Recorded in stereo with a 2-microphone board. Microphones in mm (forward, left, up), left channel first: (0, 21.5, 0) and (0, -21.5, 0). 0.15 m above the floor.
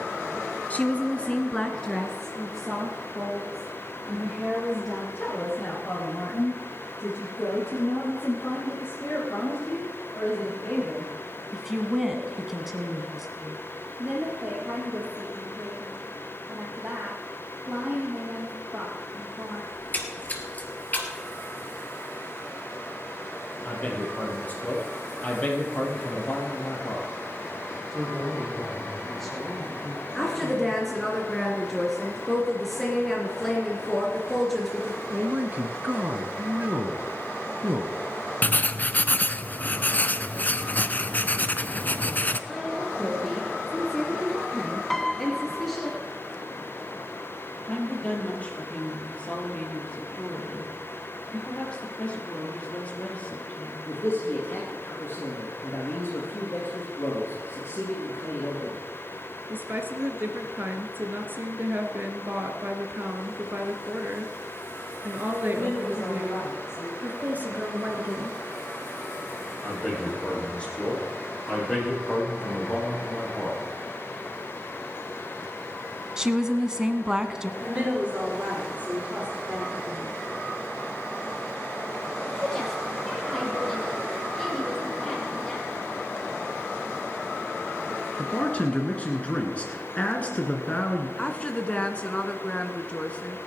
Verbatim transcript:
She was in the same black dress with soft folds, and her hair was done. Tell us now, Father Martin, did you go to the mountains and find what the Spirit promised you, or is it a fable? If you went, he continued huskily, then the fae had to go see you later, and after that, flying hands brought and far. I beg your pardon, Miss Quill. I beg your pardon from the bottom of my heart. After the dance and other grand rejoicings, both of the singing and the flaming fork, the cauldrons were... Oh my God, no, no. And suspicious. Time had done much for him, consolidating his authority, and perhaps the present world was less reticent to him. With this he attacked Crusader, and by means of a few dexterous blows, succeeded in cutting open. The spices of different kinds did not seem to have been bought by the pound, but by the quarter, and all labor was on the rocks. Her face had grown white again. I beg your pardon, Miss Quill. I beg your pardon from the bottom of my heart. She was in the same black dress. The middle was all black, so you crossed the back of them. The bartender mixing drinks adds to the value. After the dance and other grand rejoicing,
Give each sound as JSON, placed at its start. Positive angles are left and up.
{"t": 0.7, "sound": "a woman speaking", "side_deg": 35, "distance_m": 1.3}
{"t": 5.2, "sound": "a woman speaking", "side_deg": 40, "distance_m": 6.0}
{"t": 11.5, "sound": "a woman speaking", "side_deg": -10, "distance_m": 1.5}
{"t": 14.0, "sound": "a woman speaking", "side_deg": -35, "distance_m": 7.0}
{"t": 19.7, "sound": "a splash", "side_deg": 40, "distance_m": 2.5}
{"t": 23.6, "sound": "a man speaking", "side_deg": 35, "distance_m": 4.0}
{"t": 27.9, "sound": "a man speaking", "side_deg": 5, "distance_m": 7.0}
{"t": 30.1, "sound": "a woman speaking", "side_deg": 5, "distance_m": 3.0}
{"t": 35.1, "sound": "a man speaking", "side_deg": -40, "distance_m": 1.4}
{"t": 38.4, "sound": "writing", "side_deg": 40, "distance_m": 0.6}
{"t": 42.5, "sound": "a woman speaking", "side_deg": 5, "distance_m": 2.5}
{"t": 44.9, "sound": "a piano", "side_deg": 5, "distance_m": 0.8}
{"t": 47.6, "sound": "a woman speaking", "side_deg": 30, "distance_m": 4.5}
{"t": 53.9, "sound": "a man speaking", "side_deg": 60, "distance_m": 6.0}
{"t": 59.5, "sound": "a woman speaking", "side_deg": -50, "distance_m": 2.0}
{"t": 65.5, "sound": "a woman speaking", "side_deg": 65, "distance_m": 5.5}
{"t": 67.0, "sound": "a woman speaking", "side_deg": -40, "distance_m": 2.5}
{"t": 69.6, "sound": "a man speaking", "side_deg": 25, "distance_m": 7.5}
{"t": 76.2, "sound": "a woman speaking", "side_deg": -15, "distance_m": 1.0}
{"t": 77.6, "sound": "a woman speaking", "side_deg": -30, "distance_m": 9.5}
{"t": 82.3, "sound": "a woman speaking", "side_deg": 10, "distance_m": 7.0}
{"t": 88.2, "sound": "a man speaking", "side_deg": 30, "distance_m": 1.9}
{"t": 91.2, "sound": "a woman speaking", "side_deg": 25, "distance_m": 1.6}